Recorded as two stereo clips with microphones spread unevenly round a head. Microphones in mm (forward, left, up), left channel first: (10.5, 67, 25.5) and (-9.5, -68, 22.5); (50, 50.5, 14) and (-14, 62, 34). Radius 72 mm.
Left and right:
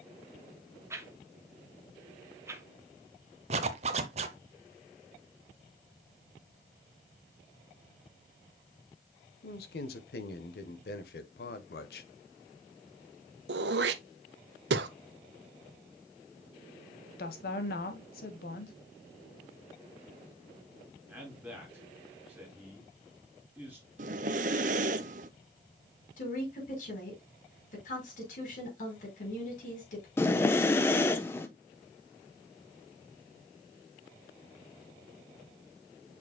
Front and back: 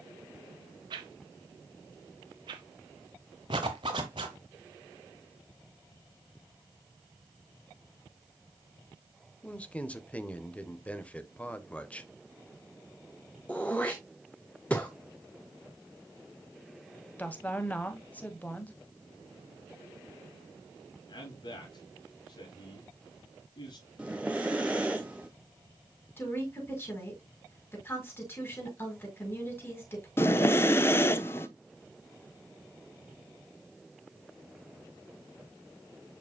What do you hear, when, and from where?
0.9 s a whoosh: 170° right, 0.9 m
3.5 s a zipper: 145° right, 0.8 m
9.4 s a man speaking: 65° left, 1.1 m
13.5 s throat clearing: 95° right, 0.7 m
17.2 s a woman speaking: 60° left, 1.8 m
21.1 s a man speaking: 15° right, 3.5 m
24.0 s breathing: 125° right, 0.7 m
26.2 s a woman speaking: 45° left, 5 m
30.2 s breathing: 35° left, 0.7 m